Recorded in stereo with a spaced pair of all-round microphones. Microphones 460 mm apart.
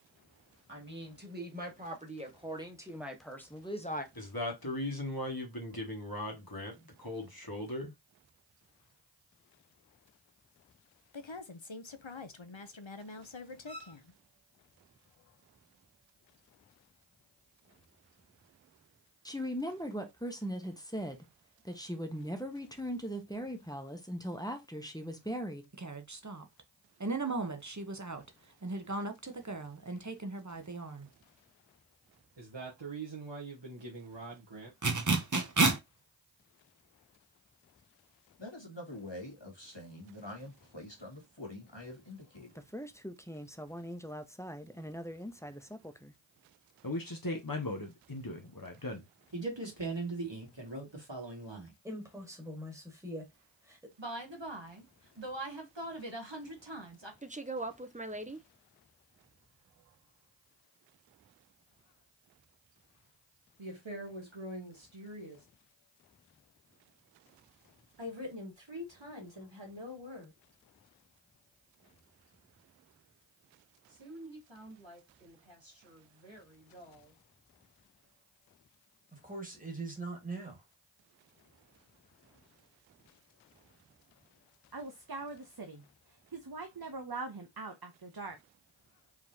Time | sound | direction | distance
0.7 | a woman speaking | 25° right (ahead or behind) | 2.5 m
4.2 | a man speaking | 50° left (ahead or behind) | 1.7 m
11.1 | a woman speaking | 75° left (ahead or behind) | 0.8 m
13.7 | a violin | 55° left (ahead or behind) | 2.5 m
19.2 | a woman speaking | 10° left (ahead or behind) | 1.0 m
25.7 | a woman speaking | 40° right (ahead or behind) | 0.9 m
32.4 | a man speaking | 65° right (ahead or behind) | 1.1 m
34.8 | a zipper | 40° right (ahead or behind) | 0.8 m
38.4 | a man speaking | 65° left (ahead or behind) | 1.9 m
42.5 | a man speaking | 5° left (ahead or behind) | 0.6 m
46.8 | a man speaking | 50° left (ahead or behind) | 0.8 m
49.3 | a man speaking | 65° right (ahead or behind) | 2 m
51.9 | a woman speaking | 5° right (ahead or behind) | 1.6 m
54.0 | a woman speaking | 70° right (ahead or behind) | 1.6 m
57.2 | a woman speaking | 15° right (ahead or behind) | 0.7 m
63.6 | a woman speaking | 80° right | 1.3 m
68.0 | a woman speaking | 70° right (ahead or behind) | 2 m
73.9 | a woman speaking | 80° right | 3 m
79.1 | a man speaking | 15° right (ahead or behind) | 1.6 m
84.7 | a woman speaking | 55° right (ahead or behind) | 0.7 m